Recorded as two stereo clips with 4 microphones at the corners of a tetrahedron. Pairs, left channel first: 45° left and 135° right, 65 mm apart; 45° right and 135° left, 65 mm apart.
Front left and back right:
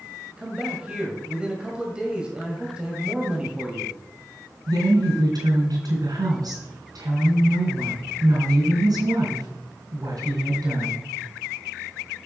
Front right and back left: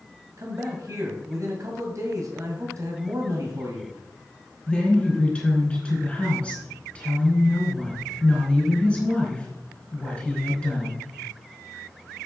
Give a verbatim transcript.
Come back here within a couple of days and I hope to have more money for you. Then he returned to the house, telling no one, not even his wife, what he had done.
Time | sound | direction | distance
0.4 | a man speaking | 150° left | 2 m
4.7 | a woman speaking | 115° right | 4 m